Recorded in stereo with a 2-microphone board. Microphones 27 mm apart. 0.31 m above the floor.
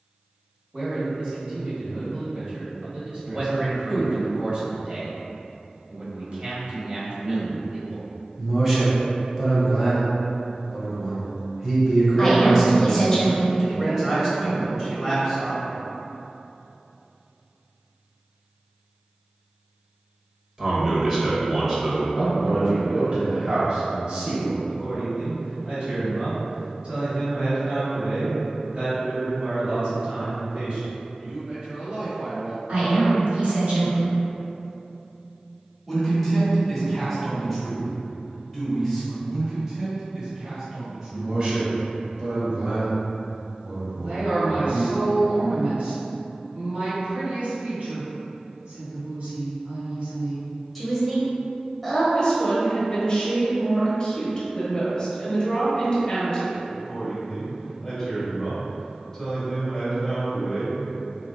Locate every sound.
0.7 s a man speaking: 40° right (ahead or behind), 1.7 m
3.2 s a man speaking: 40° right (ahead or behind), 1.3 m
8.4 s a man speaking: 10° right (ahead or behind), 1.4 m
12.2 s a woman speaking: 20° left (ahead or behind), 0.9 m
13.6 s a man speaking: 15° right (ahead or behind), 1.2 m
20.6 s a man speaking: 20° right (ahead or behind), 1.0 m
22.1 s a man speaking: 35° right (ahead or behind), 1.2 m
24.6 s a man speaking: 35° right (ahead or behind), 1.8 m
31.2 s a man speaking: 40° right (ahead or behind), 1.2 m
32.7 s a woman speaking: 60° right (ahead or behind), 2.0 m
35.9 s a man speaking: 5° left (ahead or behind), 1.4 m
39.3 s a man speaking: 20° right (ahead or behind), 1.0 m
41.1 s a man speaking: 40° right (ahead or behind), 1.7 m
44.0 s a woman speaking: 60° right (ahead or behind), 2.0 m
50.8 s a woman speaking: centre (ahead or behind), 1.2 m
52.1 s a woman speaking: 35° left (ahead or behind), 1.1 m
56.7 s a man speaking: 20° left (ahead or behind), 1.5 m